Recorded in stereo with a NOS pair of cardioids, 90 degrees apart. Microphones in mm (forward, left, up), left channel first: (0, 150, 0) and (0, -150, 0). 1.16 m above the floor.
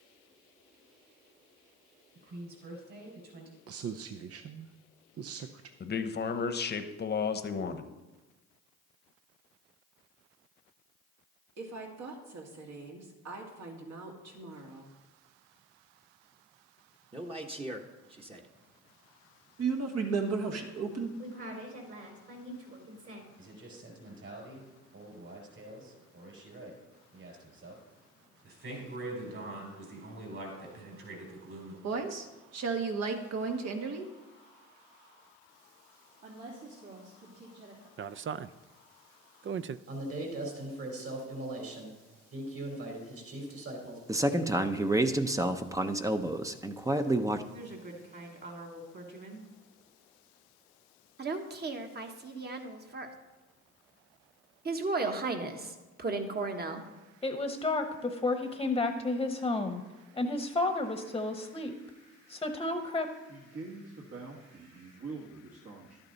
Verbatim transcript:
The Queen's Birthday, the twentieth. Association, the Secretary. The big farmers shaped the laws they wanted. If I thought so, said Ames, I'd find him out tomorrow. No lights here, she said. Do you not remember how she opened? We parted at last, finding to a consent. Is it just sentimentality, old wives' tales, or is she right? He asked himself. The faint gray of the dawn was the only light that penetrated the gloom. Boys, shall you like going to Enderley? Unless his girls could teach it. Not a sign. Going to. On the day destined for his self-immolation, B Q invited his chief disciples. The second time he raised himself upon his elbows and quietly watched. There's a good, kind, honorable clergyman. I don't care if I see the animals first. His Royal Highness, put in Coronel. It was dark before he came back to his home, and his father was still asleep. So Tom crept. He gazed about, bewildered, astonished.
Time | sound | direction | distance
2.1 | a woman speaking | 55° right | 5 m
3.7 | a man speaking | 60° right | 0.6 m
5.8 | a man speaking | 40° left | 1.0 m
11.6 | a woman speaking | 65° right | 2.5 m
17.1 | a man speaking | 20° right | 1.1 m
19.6 | a man speaking | 65° right | 1.8 m
21.2 | a woman speaking | 55° right | 4 m
23.4 | a man speaking | 50° right | 5.5 m
28.4 | a man speaking | 50° right | 4.5 m
31.8 | a woman speaking | 65° right | 1.4 m
36.2 | a woman speaking | 65° right | 3 m
38.0 | a man speaking | 45° right | 0.5 m
39.9 | a man speaking | 50° right | 3.5 m
44.1 | a man speaking | 10° right | 0.6 m
47.5 | a woman speaking | 40° right | 2.5 m
51.2 | a woman speaking | 35° right | 1.4 m
54.6 | a woman speaking | 35° right | 1.3 m
57.2 | a woman speaking | 15° left | 1.0 m
63.3 | a man speaking | 60° right | 1.7 m